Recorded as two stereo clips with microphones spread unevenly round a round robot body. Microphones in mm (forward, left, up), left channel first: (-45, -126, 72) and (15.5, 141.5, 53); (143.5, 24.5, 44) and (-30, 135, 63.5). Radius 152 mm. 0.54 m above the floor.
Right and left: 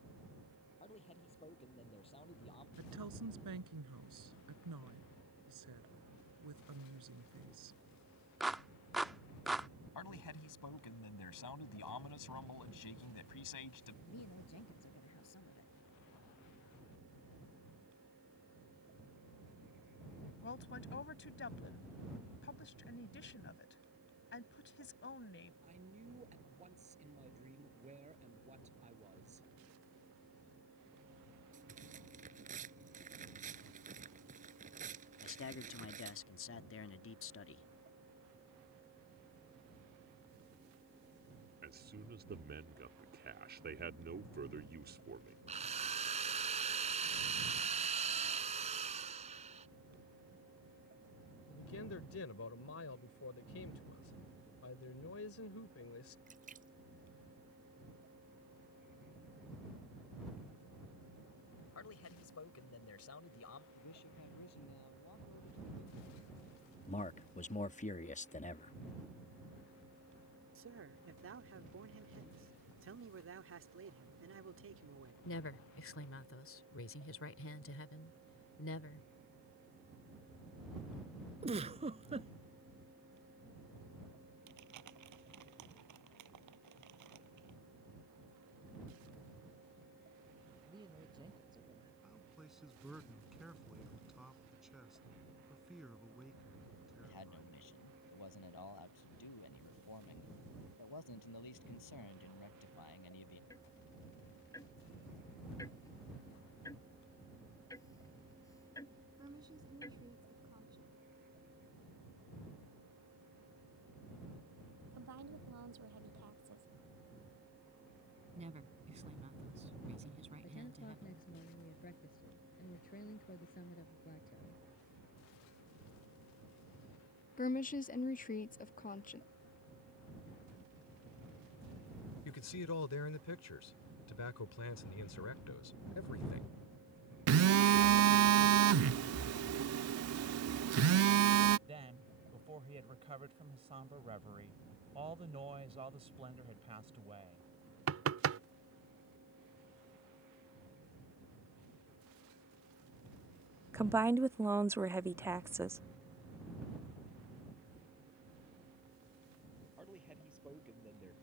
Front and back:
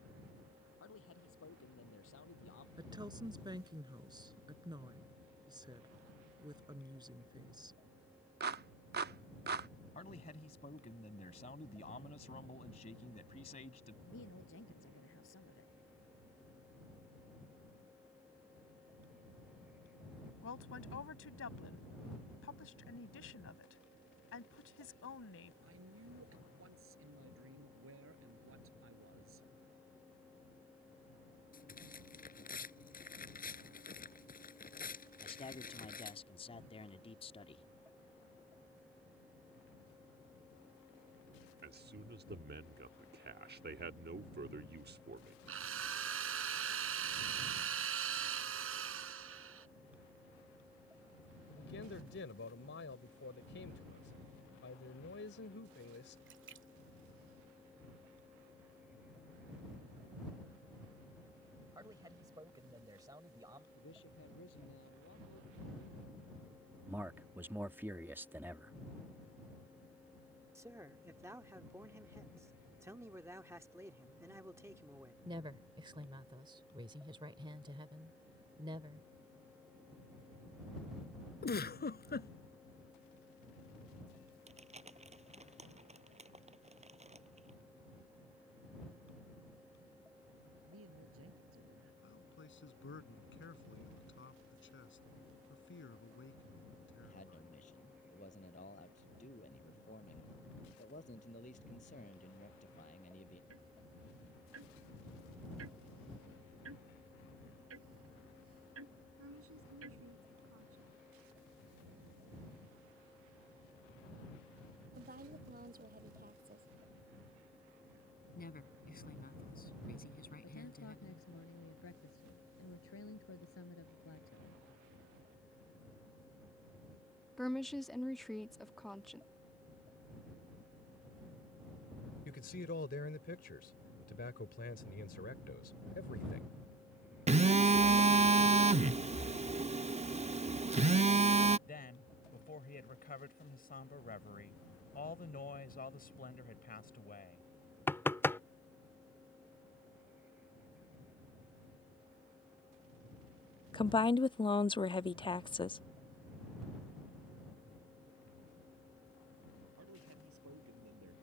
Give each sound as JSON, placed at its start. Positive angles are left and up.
{"t": 0.8, "sound": "a man speaking", "azimuth_deg": -35}
{"t": 2.8, "sound": "a woman speaking", "azimuth_deg": 80}
{"t": 8.4, "sound": "a clap", "azimuth_deg": 165}
{"t": 9.9, "sound": "a man speaking", "azimuth_deg": -95}
{"t": 14.1, "sound": "a woman speaking", "azimuth_deg": -70}
{"t": 20.4, "sound": "a woman speaking", "azimuth_deg": -55}
{"t": 25.6, "sound": "a man speaking", "azimuth_deg": 140}
{"t": 31.5, "sound": "tearing paper", "azimuth_deg": 15}
{"t": 35.2, "sound": "a man speaking", "azimuth_deg": -80}
{"t": 41.6, "sound": "a man speaking", "azimuth_deg": 120}
{"t": 45.5, "sound": "a drill", "azimuth_deg": 145}
{"t": 51.5, "sound": "a man speaking", "azimuth_deg": -65}
{"t": 56.3, "sound": "a splash", "azimuth_deg": 135}
{"t": 61.8, "sound": "a man speaking", "azimuth_deg": -135}
{"t": 63.8, "sound": "a man speaking", "azimuth_deg": -75}
{"t": 66.9, "sound": "a man speaking", "azimuth_deg": -130}
{"t": 70.5, "sound": "a man speaking", "azimuth_deg": 70}
{"t": 75.2, "sound": "a woman speaking", "azimuth_deg": -140}
{"t": 81.4, "sound": "a giggle", "azimuth_deg": 5}
{"t": 84.5, "sound": "crumpling", "azimuth_deg": 90}
{"t": 90.6, "sound": "a woman speaking", "azimuth_deg": 150}
{"t": 92.0, "sound": "a man speaking", "azimuth_deg": -10}
{"t": 97.0, "sound": "a man speaking", "azimuth_deg": -95}
{"t": 103.5, "sound": "ticking", "azimuth_deg": 180}
{"t": 109.2, "sound": "a woman speaking", "azimuth_deg": 155}
{"t": 114.9, "sound": "a woman speaking", "azimuth_deg": 105}
{"t": 118.3, "sound": "a woman speaking", "azimuth_deg": 10}
{"t": 120.4, "sound": "a woman speaking", "azimuth_deg": -45}
{"t": 127.4, "sound": "a woman speaking", "azimuth_deg": -110}
{"t": 132.2, "sound": "a man speaking", "azimuth_deg": -80}
{"t": 137.3, "sound": "a phone buzzing", "azimuth_deg": 90}
{"t": 141.7, "sound": "a woman speaking", "azimuth_deg": 10}
{"t": 147.9, "sound": "knocking", "azimuth_deg": 45}
{"t": 153.7, "sound": "a woman speaking", "azimuth_deg": 10}
{"t": 159.8, "sound": "a man speaking", "azimuth_deg": 165}